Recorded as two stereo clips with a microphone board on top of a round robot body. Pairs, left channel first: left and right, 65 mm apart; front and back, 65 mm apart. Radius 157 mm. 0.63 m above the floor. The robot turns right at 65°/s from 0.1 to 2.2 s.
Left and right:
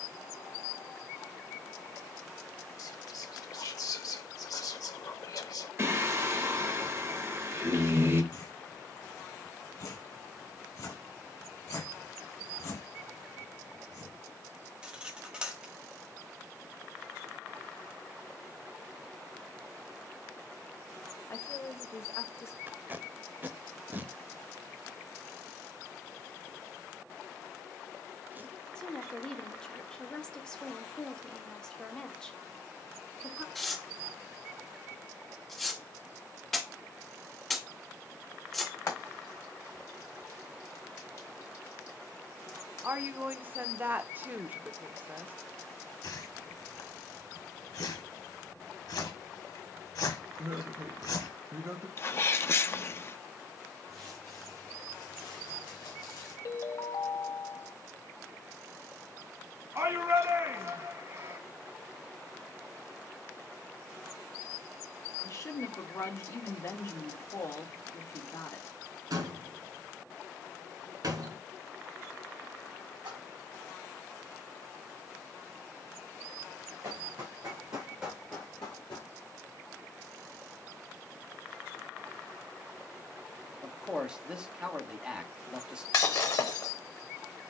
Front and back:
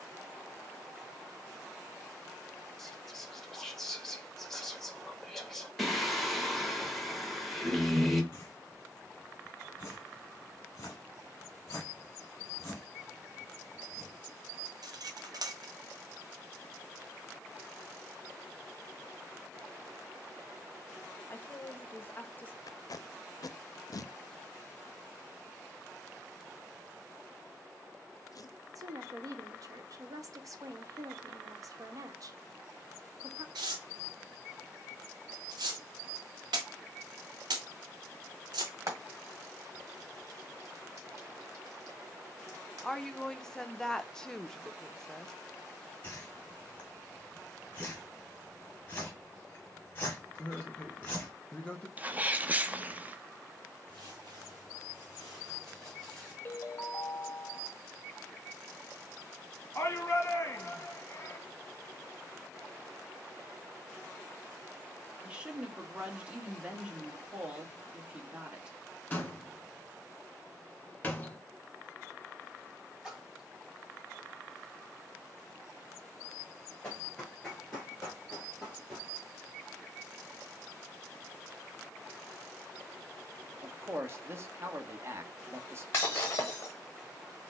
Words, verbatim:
I feel it is after. Soon after leaving the church, a rustic swain hailed me and asked for a match. Papa. Are you going to send that too to the princess? Are you ready? I shouldn't have begrudged even Benjamin the pole, if he'd got it. Of course, this cowardly act left us...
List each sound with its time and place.
2.8 s whispering: 85° left, 1.1 m
5.8 s singing: 90° right, 1.3 m
8.3 s a whoosh: 55° left, 1.0 m
14.8 s cutlery clinking: 165° right, 0.8 m
21.3 s a woman speaking: 50° left, 0.8 m
22.7 s tape being pulled: 30° right, 0.5 m
28.8 s a woman speaking: 165° left, 1.0 m
33.5 s tearing paper: 175° left, 0.5 m
38.9 s frying: 135° left, 1.4 m
42.8 s a woman speaking: 70° right, 0.7 m
46.0 s a whoosh: 65° left, 1.1 m
50.4 s a man speaking: 65° right, 1.4 m
52.0 s a sneeze: 125° left, 0.6 m
53.9 s footsteps: 175° left, 0.9 m; by 56.4 s 75° left, 1.4 m
56.5 s a ringtone: 60° left, 0.6 m
59.8 s a shout: 55° right, 1.0 m
65.2 s a woman speaking: 110° left, 1.3 m
69.1 s a door slam: 70° right, 1.2 m
73.0 s a splash: 100° right, 0.8 m
76.8 s running footsteps: 80° right, 1.0 m; by 79.1 s 95° left, 0.8 m
83.6 s a man speaking: 160° right, 1.1 m
85.9 s breaking glass: 60° left, 0.7 m